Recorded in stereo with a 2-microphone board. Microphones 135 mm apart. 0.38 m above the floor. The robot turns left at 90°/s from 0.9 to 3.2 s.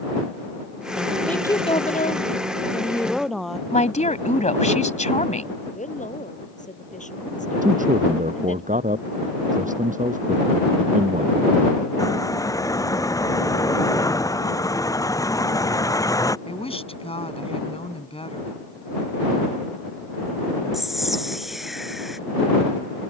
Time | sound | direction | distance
1.3 | a woman speaking | 175° left | ?
3.7 | a woman speaking | 65° left (ahead or behind) | ?
5.8 | a woman speaking | 70° left (ahead or behind) | ?
7.6 | a man speaking | 80° right | ?
12.0 | a squeak | 25° left (ahead or behind) | ?
16.5 | a woman speaking | 50° left (ahead or behind) | ?
20.7 | whispering | centre (ahead or behind) | ?